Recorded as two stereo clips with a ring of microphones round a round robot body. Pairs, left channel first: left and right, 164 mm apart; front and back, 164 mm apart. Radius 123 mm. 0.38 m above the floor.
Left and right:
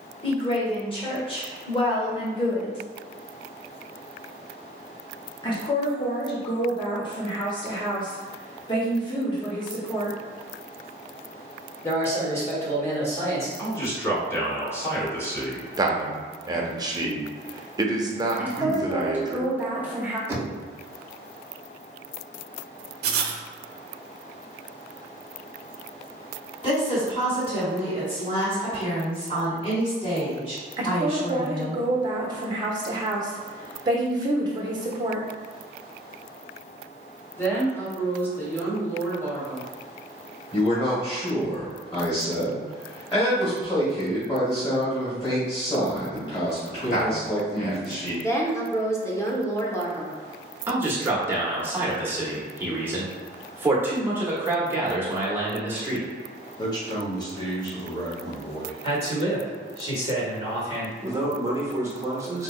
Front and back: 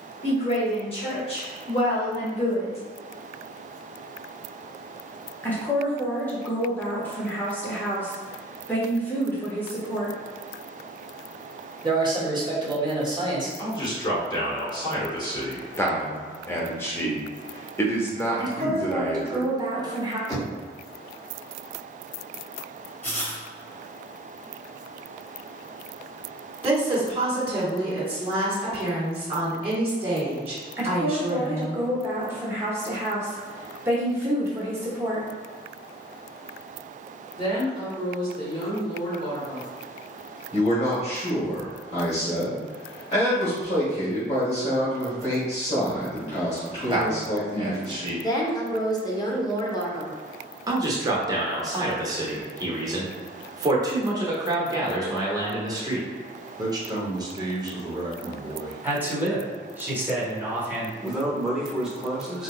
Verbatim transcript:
Be grave in church, well and good. And Korihor did go about from house to house, begging food for his support. There are some respectable men of science. I'll just drop down outside of the city. Dan and she. It is that food that I did go about from house. This is positively its last appearance on any stage, and I assure him. To go about from house to house, begging food for his support. Then arose the young Lord of Argo. You were not sure, I said, and was placated by the sound of a faint sigh that passed between us like the and she. Then arose the young Lord Largo. I'll just drop down outside of the city, he reasoned, for too much of a crowd gathers when I land in the street. Let's down the stage of the rack, my boy. Had to live, she said in an offhand. Without money for his classes?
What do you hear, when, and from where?
0.2 s a woman speaking: 40° left, 1.5 m
5.4 s a woman speaking: 70° left, 1.1 m
11.8 s a man speaking: 150° left, 1.3 m
13.6 s a man speaking: 35° left, 1.6 m
15.8 s a man speaking: 60° right, 0.8 m
18.4 s a woman speaking: 155° right, 0.8 m
20.3 s knocking: 35° right, 1.2 m
23.0 s writing: 80° right, 0.6 m
26.6 s a woman speaking: 130° left, 1.8 m
30.8 s a woman speaking: 125° right, 0.9 m
37.4 s a woman speaking: 30° left, 1.6 m
40.5 s a man speaking: 40° left, 2.0 m
46.9 s a man speaking: 125° left, 1.9 m
48.2 s a woman speaking: 35° left, 0.9 m
50.7 s a man speaking: 150° right, 0.9 m
56.6 s a man speaking: 135° left, 1.2 m
58.8 s a man speaking: 110° left, 1.6 m
61.0 s a man speaking: 105° right, 1.0 m